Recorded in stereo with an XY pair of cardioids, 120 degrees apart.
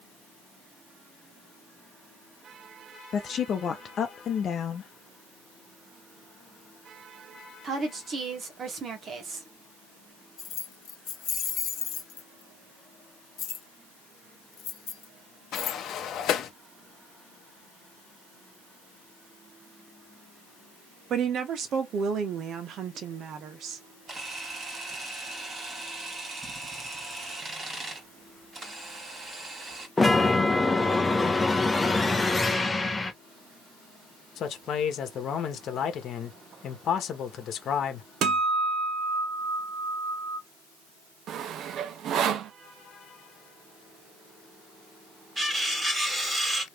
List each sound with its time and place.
3.1 s a woman speaking: 45° left, 0.8 m
7.6 s a woman speaking: 45° right, 1.6 m
10.4 s keys jangling: 50° left, 1.1 m
15.5 s a sliding door: 55° left, 0.8 m
21.1 s a woman speaking: 55° right, 1.3 m
24.1 s a camera shutter: 30° right, 2.5 m
30.0 s a chime: 15° left, 0.9 m
34.4 s a man speaking: 55° left, 1.1 m
38.2 s a guitar: 65° right, 1.0 m
41.3 s sawing: 55° right, 0.5 m
45.4 s cutlery clinking: 15° right, 2 m